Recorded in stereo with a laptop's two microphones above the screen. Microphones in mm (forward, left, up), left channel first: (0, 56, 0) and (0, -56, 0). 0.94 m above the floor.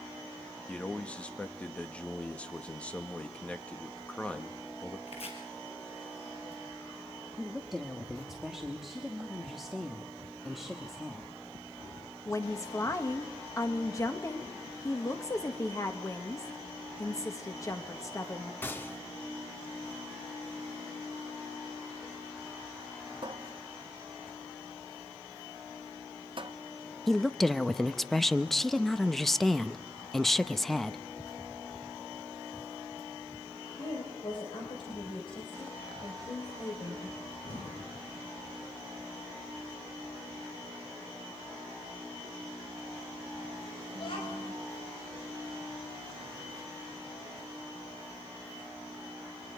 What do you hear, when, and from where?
0.7 s a man speaking: 10° left (ahead or behind), 1.6 m
5.1 s chopping: 60° left (ahead or behind), 4 m
7.4 s a woman speaking: centre (ahead or behind), 1.3 m
12.2 s a woman speaking: 30° left (ahead or behind), 1.3 m
18.6 s a gunshot: 20° left (ahead or behind), 0.8 m
23.2 s a cupboard door: 50° right (ahead or behind), 0.6 m
27.1 s a woman speaking: centre (ahead or behind), 0.7 m
33.8 s a woman speaking: 45° left (ahead or behind), 4 m
37.3 s breathing: 70° left (ahead or behind), 7.5 m
43.9 s a child speaking: 50° left (ahead or behind), 4.5 m